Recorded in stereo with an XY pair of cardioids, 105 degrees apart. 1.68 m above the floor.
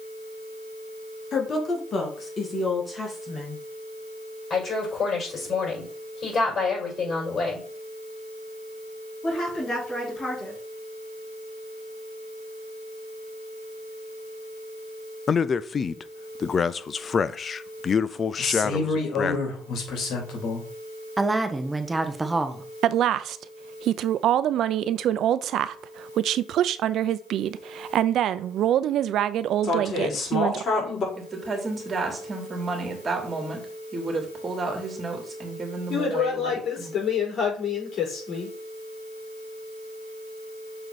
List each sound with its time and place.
1.3 s a woman speaking: 45° left, 2 m; by 3.6 s 20° left, 3 m
4.5 s a woman speaking: 40° left, 5.5 m
9.2 s a woman speaking: 30° left, 5 m
15.3 s a man speaking: 40° left, 0.6 m
18.4 s a man speaking: 70° left, 3 m
21.2 s a woman speaking: 15° right, 1.1 m
22.8 s a woman speaking: 70° right, 0.6 m
29.6 s a woman speaking: 50° left, 5 m
31.1 s a woman speaking: 35° right, 3 m
35.9 s a man speaking: 60° left, 5 m